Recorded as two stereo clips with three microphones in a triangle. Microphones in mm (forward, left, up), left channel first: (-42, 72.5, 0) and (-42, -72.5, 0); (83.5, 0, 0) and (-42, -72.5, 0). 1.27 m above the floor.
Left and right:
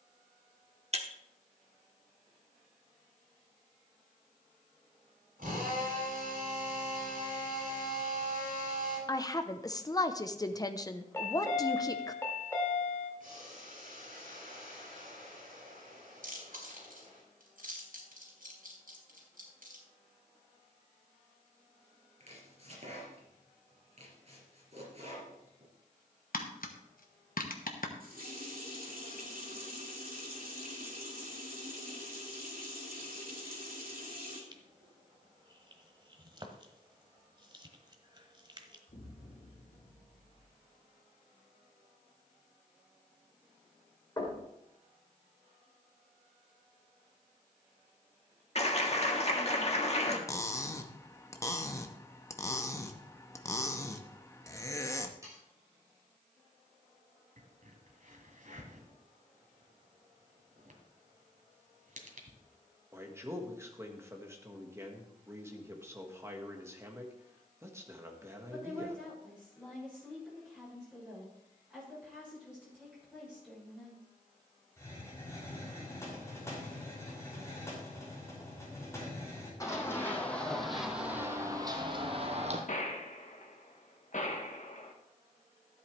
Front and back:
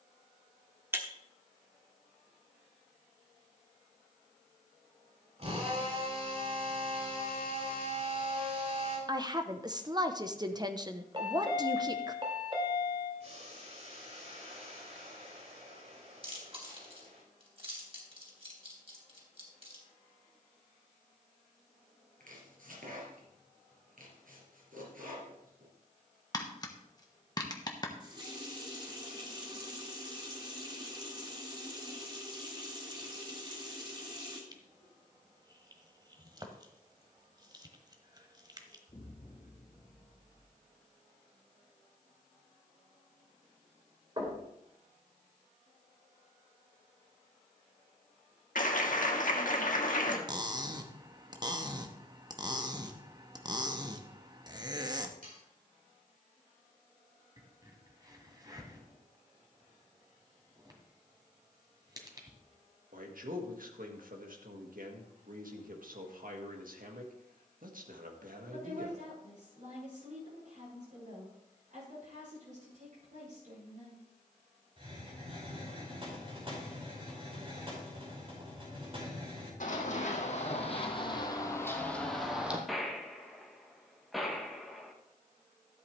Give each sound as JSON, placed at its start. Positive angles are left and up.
{"t": 0.9, "sound": "breaking glass", "azimuth_deg": -80, "distance_m": 1.0}
{"t": 5.4, "sound": "a drill", "azimuth_deg": -105, "distance_m": 5.0}
{"t": 9.1, "sound": "a woman speaking", "azimuth_deg": 155, "distance_m": 0.8}
{"t": 11.1, "sound": "a chime", "azimuth_deg": 160, "distance_m": 1.8}
{"t": 13.2, "sound": "boiling", "azimuth_deg": -110, "distance_m": 6.0}
{"t": 16.2, "sound": "chewing", "azimuth_deg": -100, "distance_m": 3.5}
{"t": 22.2, "sound": "chopping", "azimuth_deg": -130, "distance_m": 4.0}
{"t": 26.3, "sound": "tapping", "azimuth_deg": 90, "distance_m": 1.2}
{"t": 28.0, "sound": "a running tap", "azimuth_deg": -90, "distance_m": 2.0}
{"t": 34.5, "sound": "crushing", "azimuth_deg": -115, "distance_m": 1.2}
{"t": 38.9, "sound": "an explosion", "azimuth_deg": 90, "distance_m": 3.0}
{"t": 44.2, "sound": "knocking", "azimuth_deg": 155, "distance_m": 3.0}
{"t": 48.5, "sound": "a clap", "azimuth_deg": 50, "distance_m": 1.5}
{"t": 50.3, "sound": "cutlery clinking", "azimuth_deg": 155, "distance_m": 0.8}
{"t": 55.2, "sound": "sawing", "azimuth_deg": -160, "distance_m": 6.0}
{"t": 57.4, "sound": "a crack", "azimuth_deg": -90, "distance_m": 2.0}
{"t": 62.9, "sound": "a man speaking", "azimuth_deg": -160, "distance_m": 1.7}
{"t": 68.5, "sound": "a woman speaking", "azimuth_deg": -175, "distance_m": 6.5}
{"t": 74.8, "sound": "a hiss", "azimuth_deg": 160, "distance_m": 5.5}
{"t": 79.6, "sound": "running footsteps", "azimuth_deg": 25, "distance_m": 2.5}
{"t": 82.7, "sound": "a gunshot", "azimuth_deg": 120, "distance_m": 1.5}